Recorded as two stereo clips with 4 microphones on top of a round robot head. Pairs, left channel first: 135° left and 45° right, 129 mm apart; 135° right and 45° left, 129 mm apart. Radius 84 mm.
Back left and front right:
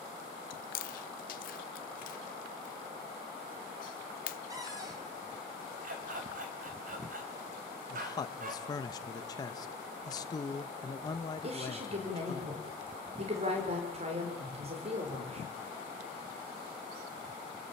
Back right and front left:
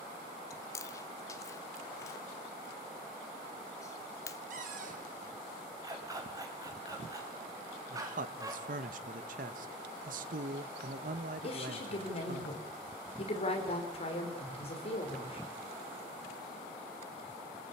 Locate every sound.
0.5 s chewing: 155° left, 0.9 m
4.5 s a cupboard door: 20° left, 3 m
5.8 s a dog barking: 20° right, 3.5 m
7.9 s a man speaking: 70° left, 1.3 m
11.4 s a woman speaking: 90° right, 5.5 m